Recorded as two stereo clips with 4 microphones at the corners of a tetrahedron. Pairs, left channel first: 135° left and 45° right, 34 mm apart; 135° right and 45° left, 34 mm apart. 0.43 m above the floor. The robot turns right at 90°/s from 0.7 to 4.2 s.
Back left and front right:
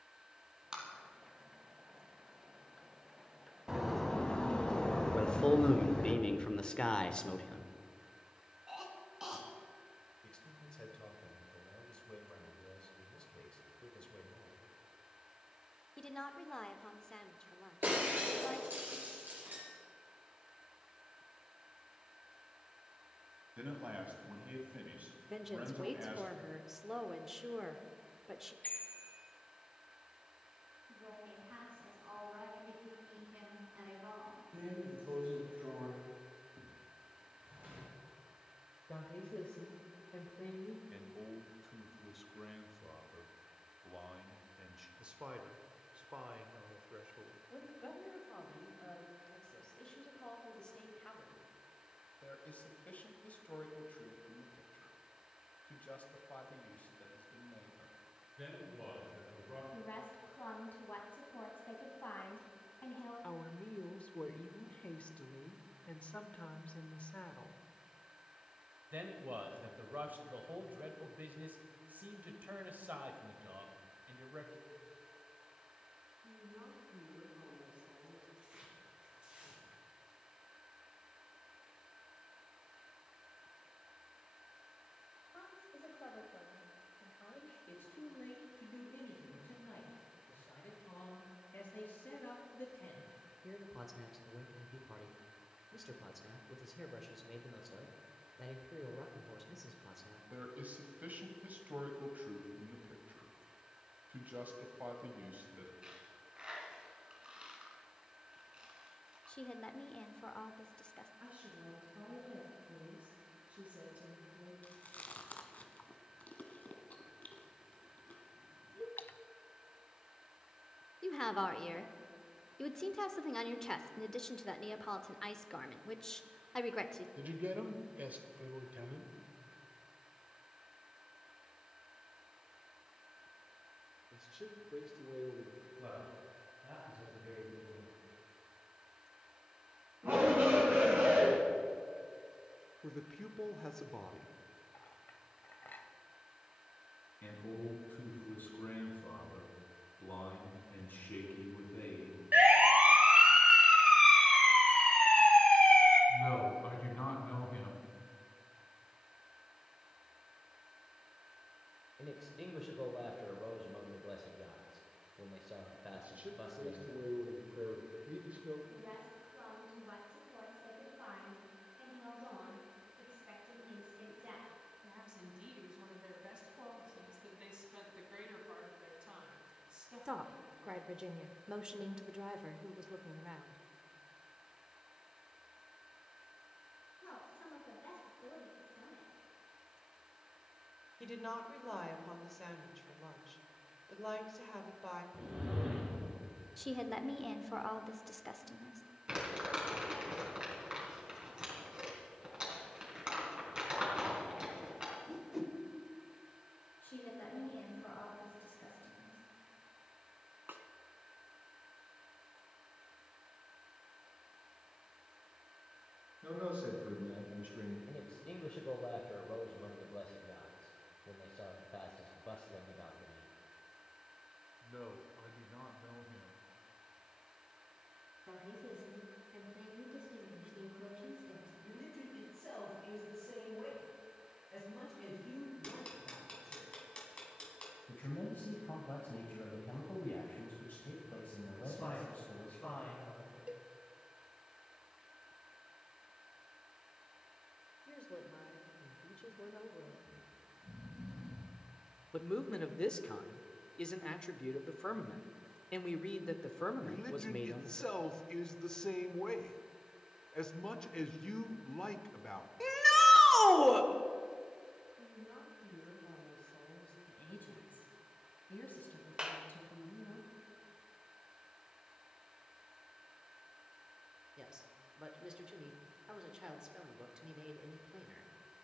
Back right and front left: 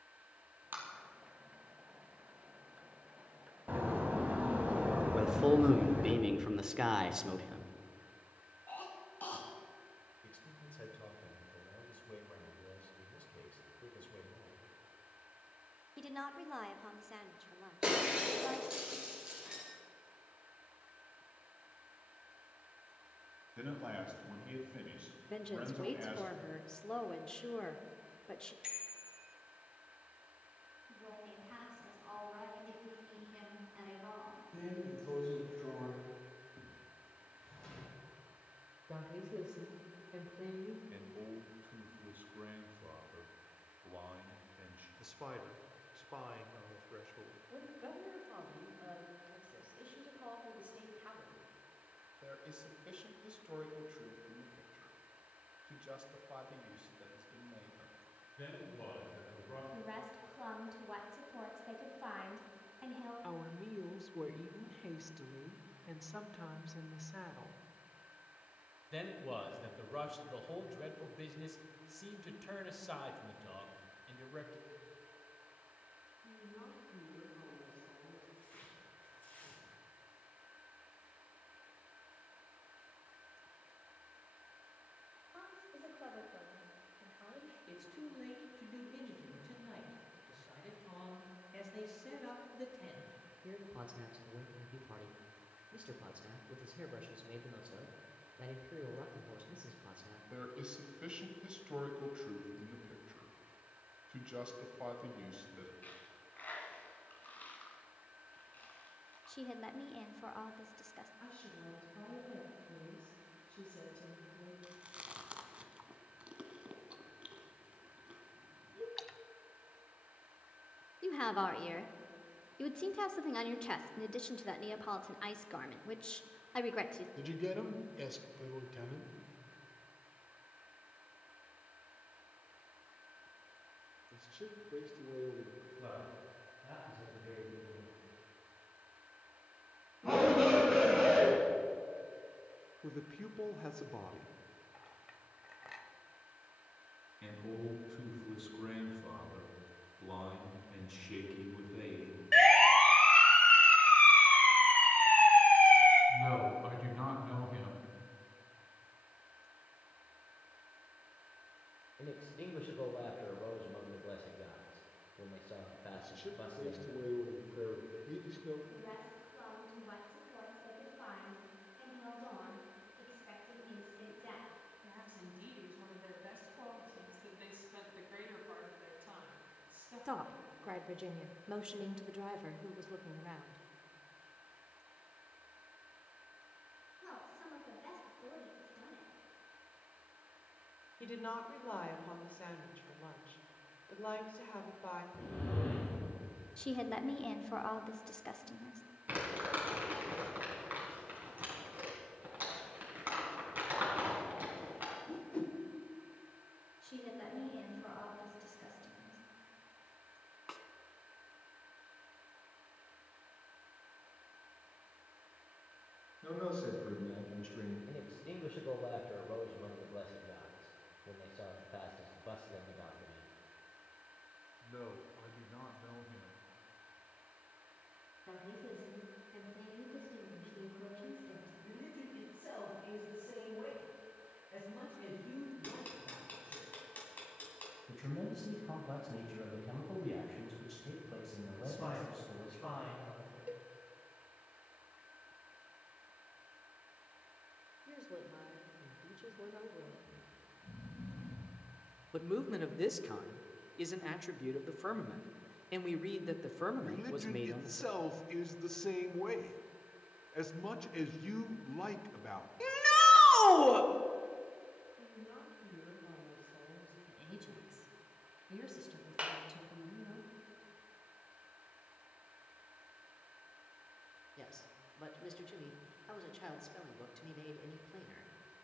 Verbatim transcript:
But a full moon beaming from the sky smote him. The experienced head taught him that the longest way round was, in his case, the quickest way home. He did not rely upon the sandwich for lunch, but... Then at last, when he had finished, Vengeance Lorenzo waits asked, for her, slow and sure, but she... What they pass is all right if we keep him at a wrong. Name the closing drawer. Dante's listening, and plainly... An old, toothless grandfather, blind and... A spider, spying on the threshold. When Governor Hawley of Texas issues a call for the state capitol, there is sufficient historical truth in the picture to justify the use that has been made of it. Then it was that the rough... The rest clung to what supports they could find, and held... Our meals were eaten hastily, and sometimes in the saddle. Then it was that the roughs of the whole dreadful business seemed to turn aside from the dog and erect... Do you not hear how it sounds? Fox is a clever fellow. And Connie? It's too late to do anything tonight, decided Tom as they set up the tent. Here the Podsnaps await the tea party. Mister Podsnap, with his hairbrushes made the most of, that imperial rocking horse, Missus Podsnap. There is sufficient historical truth in the picture to justify the use that it... She had let me in for all this disgusting... I should like toilette, please, she said timidly. You have our ear. You would seem to have something on your chest in addition to that Neapolitan ice garment, which I regret to... Did you get him? Asked the lieutenant. His ship raced away over the... Well, that was at the very beginning. For the pupil has a body. An old, toothless grandfather, blind and shaking with age. No, I do not know him. Inextinguishable laughter arose among the blessed gods when they saw him passing. The ship raced away over the prairie. Baby still. The rest clung to what supports they could find and held on, expecting instant death. Perhaps indeed it was one of their best qualities that they spent the greater part of their time. Stop, cried Virginia, motioning to the driver, who was looking around. Well, some of the best authorities has done it. He did not rely upon the sandwich for lunch, but liked to have it by... She had let me in for all this disgustingness. She had let me in for all this disgustingness. No, no, said Ferdinand, restraining. Inextinguishable laughter arose among the blessed gods when they saw him passing, bustling about the man. No, I do not know him. Dante's listened and plainly distinguished the encroaching steps. Religion itself is the same way. As much as you like it. The tremendously complex nature of the chemical reactions which take place in the red acid spores spying on the... Years went by, and beaches went over it. But movement of this kind is an attribute of the firmament, and we read that the firmament Religion was made on the... itself is the same way. As much as you like about it. No! Do you not hear how our souls... The agents. Your sister referred to whom, no? Yes, but Mister Toomey, how is a child's spelling book to be made any plainer?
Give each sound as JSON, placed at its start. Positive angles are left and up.
{"t": 0.7, "sound": "tapping", "azimuth_deg": 25, "distance_m": 3.0}
{"t": 3.7, "sound": "a door slam", "azimuth_deg": 25, "distance_m": 2.5}
{"t": 5.1, "sound": "a man speaking", "azimuth_deg": 95, "distance_m": 1.0}
{"t": 8.7, "sound": "a cough", "azimuth_deg": -120, "distance_m": 4.0}
{"t": 10.2, "sound": "a man speaking", "azimuth_deg": -165, "distance_m": 2.0}
{"t": 16.0, "sound": "a woman speaking", "azimuth_deg": 110, "distance_m": 0.8}
{"t": 17.8, "sound": "breaking glass", "azimuth_deg": -20, "distance_m": 4.5}
{"t": 23.6, "sound": "a man speaking", "azimuth_deg": -5, "distance_m": 2.0}
{"t": 25.3, "sound": "a woman speaking", "azimuth_deg": -105, "distance_m": 0.9}
{"t": 28.6, "sound": "a bicycle bell", "azimuth_deg": 105, "distance_m": 2.0}
{"t": 30.9, "sound": "a woman speaking", "azimuth_deg": -25, "distance_m": 5.0}
{"t": 34.5, "sound": "a drawer", "azimuth_deg": -70, "distance_m": 5.5}
{"t": 38.9, "sound": "a woman speaking", "azimuth_deg": 100, "distance_m": 1.6}
{"t": 40.9, "sound": "a man speaking", "azimuth_deg": 40, "distance_m": 1.5}
{"t": 45.0, "sound": "a man speaking", "azimuth_deg": -15, "distance_m": 0.9}
{"t": 47.5, "sound": "a woman speaking", "azimuth_deg": 75, "distance_m": 2.5}
{"t": 52.2, "sound": "a man speaking", "azimuth_deg": 100, "distance_m": 1.7}
{"t": 58.4, "sound": "a man speaking", "azimuth_deg": -120, "distance_m": 5.5}
{"t": 59.7, "sound": "a woman speaking", "azimuth_deg": 115, "distance_m": 2.5}
{"t": 63.2, "sound": "a woman speaking", "azimuth_deg": 130, "distance_m": 1.0}
{"t": 68.9, "sound": "a man speaking", "azimuth_deg": -45, "distance_m": 1.6}
{"t": 74.7, "sound": "a cowbell", "azimuth_deg": 180, "distance_m": 6.5}
{"t": 76.2, "sound": "a woman speaking", "azimuth_deg": -95, "distance_m": 4.0}
{"t": 78.4, "sound": "tearing paper", "azimuth_deg": -100, "distance_m": 4.5}
{"t": 85.3, "sound": "a woman speaking", "azimuth_deg": 115, "distance_m": 1.6}
{"t": 87.7, "sound": "a man speaking", "azimuth_deg": 135, "distance_m": 6.0}
{"t": 93.4, "sound": "a man speaking", "azimuth_deg": 40, "distance_m": 1.1}
{"t": 100.3, "sound": "a man speaking", "azimuth_deg": -15, "distance_m": 1.9}
{"t": 105.8, "sound": "a dropped coin", "azimuth_deg": -105, "distance_m": 2.5}
{"t": 109.3, "sound": "a woman speaking", "azimuth_deg": 155, "distance_m": 0.8}
{"t": 111.2, "sound": "a woman speaking", "azimuth_deg": -85, "distance_m": 5.5}
{"t": 114.6, "sound": "chewing", "azimuth_deg": 95, "distance_m": 1.1}
{"t": 119.0, "sound": "a splash", "azimuth_deg": 140, "distance_m": 0.6}
{"t": 121.0, "sound": "a woman speaking", "azimuth_deg": -160, "distance_m": 0.9}
{"t": 127.2, "sound": "a man speaking", "azimuth_deg": -40, "distance_m": 1.4}
{"t": 134.1, "sound": "a man speaking", "azimuth_deg": 10, "distance_m": 1.2}
{"t": 135.8, "sound": "a man speaking", "azimuth_deg": 10, "distance_m": 7.0}
{"t": 140.0, "sound": "a shout", "azimuth_deg": -45, "distance_m": 4.5}
{"t": 142.8, "sound": "a man speaking", "azimuth_deg": -165, "distance_m": 0.8}
{"t": 144.7, "sound": "a clink", "azimuth_deg": 130, "distance_m": 1.3}
{"t": 147.2, "sound": "a man speaking", "azimuth_deg": 135, "distance_m": 4.5}
{"t": 152.3, "sound": "a siren", "azimuth_deg": -55, "distance_m": 2.5}
{"t": 156.1, "sound": "a man speaking", "azimuth_deg": 105, "distance_m": 4.0}
{"t": 162.0, "sound": "a man speaking", "azimuth_deg": -130, "distance_m": 1.4}
{"t": 165.9, "sound": "a man speaking", "azimuth_deg": -50, "distance_m": 1.6}
{"t": 168.7, "sound": "a woman speaking", "azimuth_deg": -90, "distance_m": 5.0}
{"t": 174.8, "sound": "a woman speaking", "azimuth_deg": 15, "distance_m": 3.5}
{"t": 180.1, "sound": "a woman speaking", "azimuth_deg": 5, "distance_m": 0.8}
{"t": 187.0, "sound": "a woman speaking", "azimuth_deg": 150, "distance_m": 5.0}
{"t": 191.0, "sound": "a woman speaking", "azimuth_deg": -140, "distance_m": 1.8}
{"t": 195.1, "sound": "a whoosh", "azimuth_deg": -105, "distance_m": 3.5}
{"t": 196.6, "sound": "a woman speaking", "azimuth_deg": -135, "distance_m": 0.9}
{"t": 199.1, "sound": "crumpling", "azimuth_deg": 20, "distance_m": 4.0}
{"t": 205.1, "sound": "a whoosh", "azimuth_deg": -115, "distance_m": 1.6}
{"t": 206.8, "sound": "a woman speaking", "azimuth_deg": 150, "distance_m": 6.5}
{"t": 210.5, "sound": "a snare drum", "azimuth_deg": -45, "distance_m": 1.1}
{"t": 216.2, "sound": "a man speaking", "azimuth_deg": -80, "distance_m": 4.5}
{"t": 217.9, "sound": "a man speaking", "azimuth_deg": -170, "distance_m": 1.4}
{"t": 224.6, "sound": "a man speaking", "azimuth_deg": -135, "distance_m": 1.0}
{"t": 228.3, "sound": "a woman speaking", "azimuth_deg": -100, "distance_m": 4.5}
{"t": 231.6, "sound": "a man speaking", "azimuth_deg": -135, "distance_m": 6.0}
{"t": 235.6, "sound": "ticking", "azimuth_deg": -165, "distance_m": 3.0}
{"t": 237.9, "sound": "a man speaking", "azimuth_deg": 140, "distance_m": 1.8}
{"t": 241.6, "sound": "a man speaking", "azimuth_deg": 180, "distance_m": 5.5}
{"t": 243.5, "sound": "a cowbell", "azimuth_deg": 10, "distance_m": 0.7}
{"t": 247.9, "sound": "a woman speaking", "azimuth_deg": 95, "distance_m": 1.4}
{"t": 250.1, "sound": "snoring", "azimuth_deg": -120, "distance_m": 4.0}
{"t": 252.1, "sound": "a man speaking", "azimuth_deg": 120, "distance_m": 0.8}
{"t": 256.8, "sound": "a man speaking", "azimuth_deg": 170, "distance_m": 0.9}
{"t": 262.6, "sound": "a shout", "azimuth_deg": -140, "distance_m": 1.3}
{"t": 265.0, "sound": "a woman speaking", "azimuth_deg": -165, "distance_m": 2.0}
{"t": 267.1, "sound": "a woman speaking", "azimuth_deg": 115, "distance_m": 2.5}
{"t": 269.2, "sound": "a clap", "azimuth_deg": 15, "distance_m": 1.4}
{"t": 274.4, "sound": "a man speaking", "azimuth_deg": -85, "distance_m": 1.4}